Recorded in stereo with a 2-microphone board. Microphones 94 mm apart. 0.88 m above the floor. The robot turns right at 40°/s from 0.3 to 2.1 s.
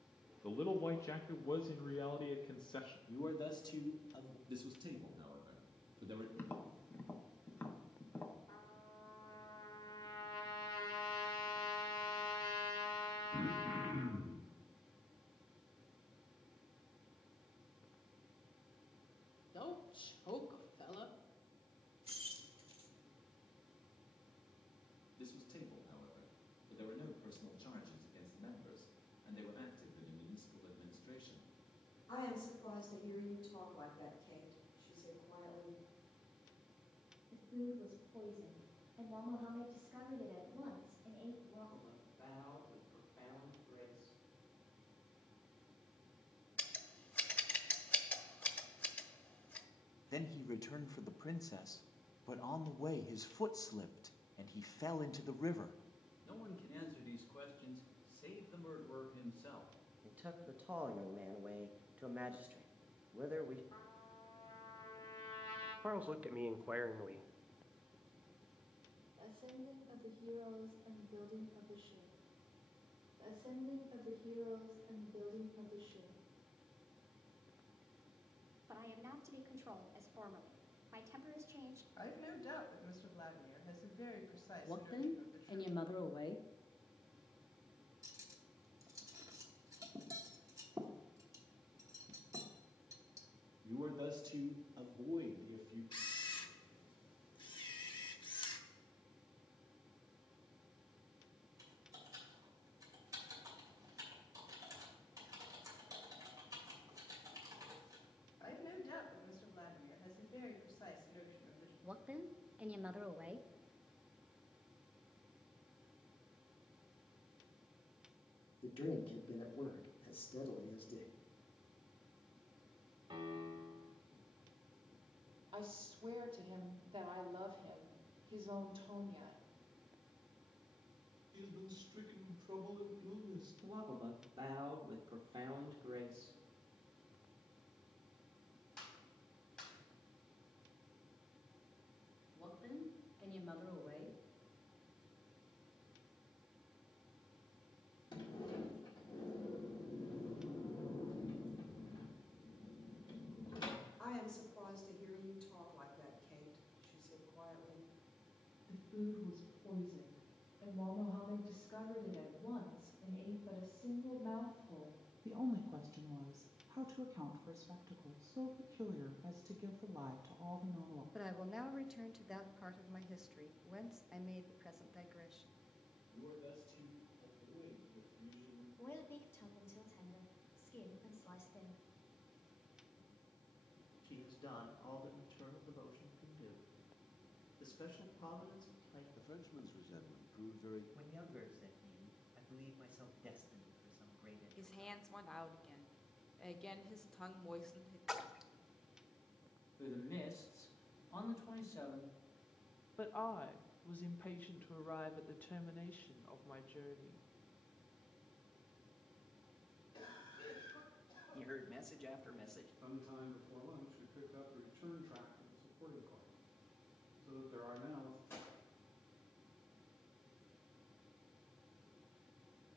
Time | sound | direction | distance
0.4 | a man speaking | 15° left | 0.6 m
3.1 | a man speaking | 45° left (ahead or behind) | 1.0 m
4.5 | a man speaking | 55° right (ahead or behind) | 1.4 m
6.4 | tapping | 25° left (ahead or behind) | 0.8 m
8.5 | a trumpet | 50° left (ahead or behind) | 1.1 m
13.3 | throat clearing | 35° right (ahead or behind) | 1.3 m
19.5 | a woman speaking | 60° left (ahead or behind) | 0.9 m
22.1 | keys jangling | 80° right | 1.2 m
25.2 | a man speaking | 55° left (ahead or behind) | 1.7 m
32.1 | a woman speaking | 50° left (ahead or behind) | 3.5 m
37.3 | a woman speaking | 20° right (ahead or behind) | 1.6 m
41.4 | a man speaking | 35° left (ahead or behind) | 2.5 m
46.6 | scissors | 20° left (ahead or behind) | 0.7 m
50.1 | a man speaking | 40° left (ahead or behind) | 0.5 m
56.2 | a man speaking | 45° left (ahead or behind) | 1.1 m
60.0 | a man speaking | 15° right (ahead or behind) | 0.7 m
63.7 | a trumpet | 55° left (ahead or behind) | 1.5 m
65.8 | a man speaking | 15° right (ahead or behind) | 0.5 m
69.2 | a woman speaking | 75° right (ahead or behind) | 1.8 m
73.2 | a woman speaking | 60° right (ahead or behind) | 3 m
78.7 | a woman speaking | 30° right (ahead or behind) | 0.8 m
82.0 | a woman speaking | 45° left (ahead or behind) | 1.2 m
84.6 | a woman speaking | 50° left (ahead or behind) | 0.6 m
88.0 | cutlery clinking | 35° right (ahead or behind) | 1.0 m
93.6 | a man speaking | 50° right (ahead or behind) | 1.3 m
95.9 | a camera shutter | 55° left (ahead or behind) | 0.9 m
101.6 | typing on a keyboard | 40° right (ahead or behind) | 2.5 m
108.4 | a woman speaking | 45° left (ahead or behind) | 2.0 m
111.8 | a woman speaking | 15° right (ahead or behind) | 0.6 m
118.6 | a man speaking | 70° left (ahead or behind) | 1.1 m
123.1 | a piano | 60° right (ahead or behind) | 1.7 m
125.5 | a woman speaking | 70° right (ahead or behind) | 1.3 m
131.3 | a man speaking | 55° right (ahead or behind) | 2 m
133.6 | a man speaking | 65° right (ahead or behind) | 1.0 m
138.8 | a clap | 10° left (ahead or behind) | 4 m
142.3 | a woman speaking | 15° left (ahead or behind) | 2 m
148.1 | a sliding door | 55° left (ahead or behind) | 1.8 m
154.0 | a woman speaking | 10° left (ahead or behind) | 3 m
158.7 | a woman speaking | 35° left (ahead or behind) | 1.7 m
165.2 | a woman speaking | 35° right (ahead or behind) | 0.7 m
171.1 | a woman speaking | 5° right (ahead or behind) | 0.7 m
176.1 | a man speaking | 75° left (ahead or behind) | 3 m
178.8 | a woman speaking | 25° left (ahead or behind) | 1.2 m
184.0 | a man speaking | 50° left (ahead or behind) | 1.1 m
189.2 | a man speaking | 40° left (ahead or behind) | 0.6 m
190.9 | a man speaking | 15° right (ahead or behind) | 1.0 m
194.6 | a woman speaking | 5° left (ahead or behind) | 0.6 m
198.1 | a splash | 5° right (ahead or behind) | 0.6 m
199.8 | a man speaking | 35° left (ahead or behind) | 1.3 m
203.0 | a woman speaking | 20° left (ahead or behind) | 0.6 m
209.9 | a cough | 60° left (ahead or behind) | 3 m
211.3 | a man speaking | 5° left (ahead or behind) | 1.0 m
212.8 | a man speaking | 40° right (ahead or behind) | 1.4 m
218.3 | a gunshot | 30° left (ahead or behind) | 3.5 m